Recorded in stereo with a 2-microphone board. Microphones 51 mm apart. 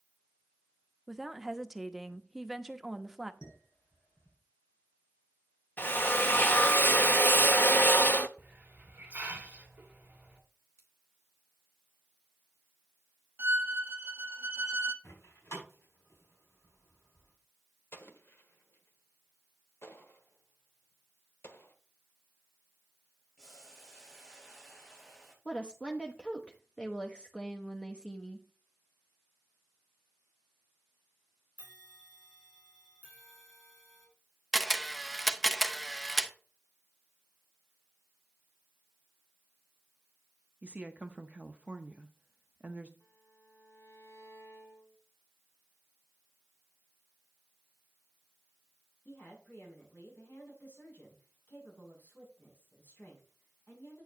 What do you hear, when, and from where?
1.1 s a woman speaking: 5° right (ahead or behind), 0.9 m
3.4 s dishes clattering: 85° left, 7 m
5.8 s a drill: 40° left (ahead or behind), 0.6 m
8.4 s a hiss: 35° right (ahead or behind), 2 m
10.8 s scissors: 20° left (ahead or behind), 3.5 m
13.4 s a violin: 55° right (ahead or behind), 0.9 m
15.0 s a door slam: 65° left (ahead or behind), 5 m
17.9 s an explosion: 55° left (ahead or behind), 1.4 m
23.4 s boiling: 10° left (ahead or behind), 4.5 m
25.4 s a woman speaking: 20° left (ahead or behind), 0.9 m
31.6 s a bell: 30° left (ahead or behind), 3 m
34.5 s a camera shutter: 5° left (ahead or behind), 0.9 m
40.6 s a woman speaking: 30° right (ahead or behind), 0.7 m
43.0 s a violin: 85° left, 4 m
49.0 s a woman speaking: 40° left (ahead or behind), 6 m